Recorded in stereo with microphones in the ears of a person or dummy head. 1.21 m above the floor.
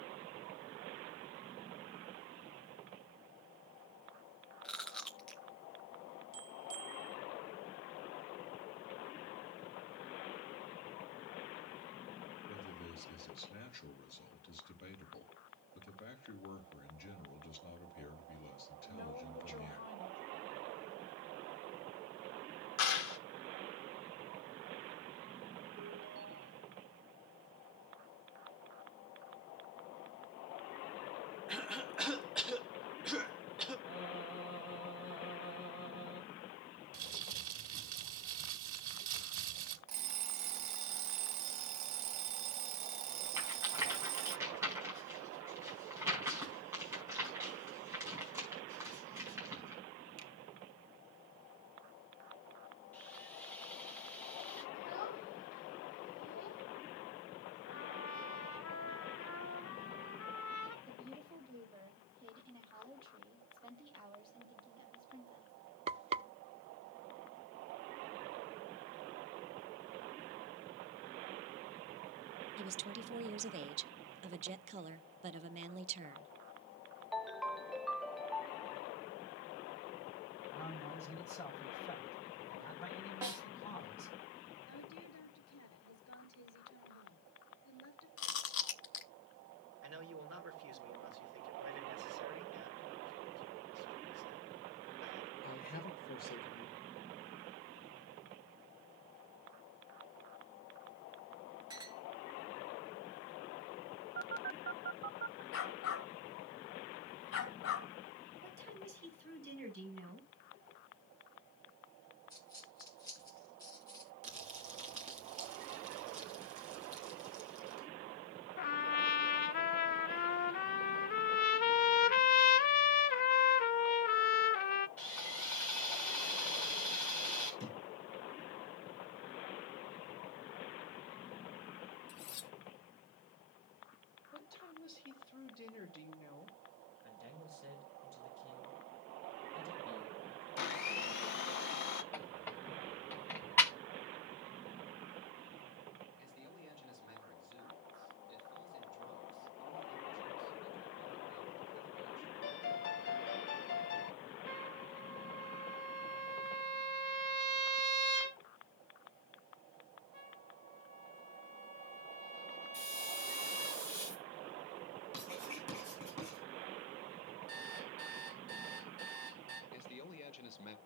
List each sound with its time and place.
4.6 s chewing: 5° left (ahead or behind), 0.6 m
6.3 s a bell: 45° right (ahead or behind), 1.3 m
12.5 s a man speaking: 45° left (ahead or behind), 3 m
18.9 s a woman speaking: 40° left (ahead or behind), 3 m
22.8 s a clap: 85° left, 1.3 m
25.8 s a ringtone: 55° right (ahead or behind), 1.1 m
31.5 s a cough: 5° right (ahead or behind), 0.8 m
33.9 s singing: 10° right (ahead or behind), 8 m
36.9 s crumpling: 45° right (ahead or behind), 2.0 m
39.9 s an alarm clock: 45° right (ahead or behind), 0.7 m
43.4 s a rattle: 10° right (ahead or behind), 4.5 m
50.2 s a finger snap: 80° right, 1.2 m
52.9 s sawing: 10° left (ahead or behind), 1.3 m
54.7 s a child speaking: 60° left (ahead or behind), 1.0 m
57.7 s a trumpet: 70° left (ahead or behind), 3.5 m
60.9 s a woman speaking: 20° right (ahead or behind), 3 m
65.9 s frying: 30° right (ahead or behind), 0.6 m
72.6 s a woman speaking: 35° right (ahead or behind), 0.5 m
77.1 s a ringtone: centre (ahead or behind), 0.5 m
80.5 s a man speaking: 15° left (ahead or behind), 5 m
83.2 s a snare drum: 10° right (ahead or behind), 2 m
84.7 s a woman speaking: 85° left, 3 m
88.2 s chewing: 65° left (ahead or behind), 1.0 m
89.8 s a man speaking: 75° right (ahead or behind), 1.8 m
95.4 s a man speaking: 40° left (ahead or behind), 1.5 m
101.7 s a clink: 20° right (ahead or behind), 1.1 m
104.2 s a phone buzzing: 45° right (ahead or behind), 0.5 m
105.5 s a dog barking: 70° left (ahead or behind), 2.5 m
108.4 s a woman speaking: 45° right (ahead or behind), 4.5 m
112.3 s a dropped coin: 20° left (ahead or behind), 3 m
114.2 s crumpling: 35° right (ahead or behind), 1.6 m
118.6 s a trumpet: 45° left (ahead or behind), 0.5 m
125.0 s sawing: 10° left (ahead or behind), 5.5 m
127.6 s a thud: 30° right (ahead or behind), 9.5 m
132.1 s cutlery clinking: 55° left (ahead or behind), 0.7 m
134.3 s a woman speaking: 20° left (ahead or behind), 2.5 m
137.0 s a man speaking: 45° right (ahead or behind), 4 m
140.6 s a blender: 55° left (ahead or behind), 0.5 m
142.1 s a squeak: 10° left (ahead or behind), 0.8 m
146.2 s a man speaking: 35° right (ahead or behind), 4.5 m
152.4 s a piano: 65° left (ahead or behind), 1.5 m
154.5 s a trumpet: centre (ahead or behind), 4 m
160.1 s a trumpet: 30° right (ahead or behind), 1.5 m
162.7 s a hiss: 15° left (ahead or behind), 1.8 m
165.1 s writing: 35° right (ahead or behind), 8 m
167.5 s an alarm clock: 50° right (ahead or behind), 3 m
169.7 s a man speaking: 40° left (ahead or behind), 0.9 m